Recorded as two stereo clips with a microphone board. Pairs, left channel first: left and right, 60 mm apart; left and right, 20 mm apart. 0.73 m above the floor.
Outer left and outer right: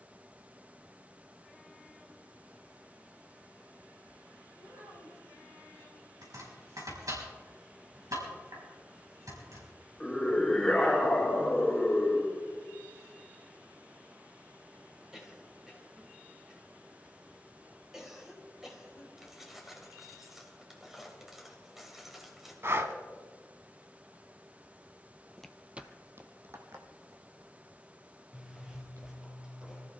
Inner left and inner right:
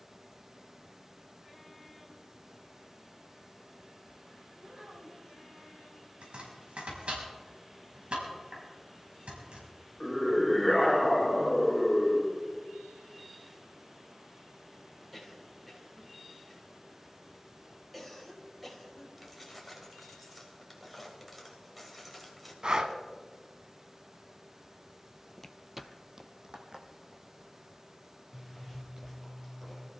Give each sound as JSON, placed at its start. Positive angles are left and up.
{"t": 4.5, "sound": "a child speaking", "side_deg": -60, "distance_m": 9.5}
{"t": 6.2, "sound": "chopping", "side_deg": -75, "distance_m": 5.5}
{"t": 10.0, "sound": "a scream", "side_deg": 0, "distance_m": 3.5}
{"t": 15.1, "sound": "a cough", "side_deg": -5, "distance_m": 4.5}
{"t": 19.2, "sound": "keys jangling", "side_deg": -5, "distance_m": 2.5}
{"t": 22.6, "sound": "breathing", "side_deg": -45, "distance_m": 1.1}
{"t": 25.4, "sound": "footsteps", "side_deg": 10, "distance_m": 0.8}
{"t": 28.3, "sound": "a zipper", "side_deg": -10, "distance_m": 3.5}